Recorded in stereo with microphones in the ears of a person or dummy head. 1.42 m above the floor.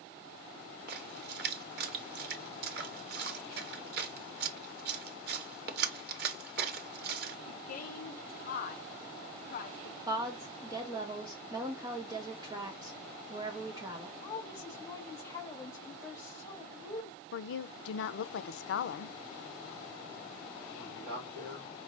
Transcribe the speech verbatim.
Fogs, dead levels, melancholy desert tracks, wherever we travel. All Missus Morgan's heroines converse so beautiful. For you do not look like a scholar. I'll get out there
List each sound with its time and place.
0.9 s a splash: 60° right (ahead or behind), 1.2 m
7.5 s a woman speaking: 50° left (ahead or behind), 0.7 m
10.1 s a woman speaking: 25° right (ahead or behind), 1.8 m
14.2 s a woman speaking: 15° left (ahead or behind), 1.5 m
17.3 s a woman speaking: 75° left (ahead or behind), 0.6 m
20.8 s a man speaking: 55° right (ahead or behind), 2.5 m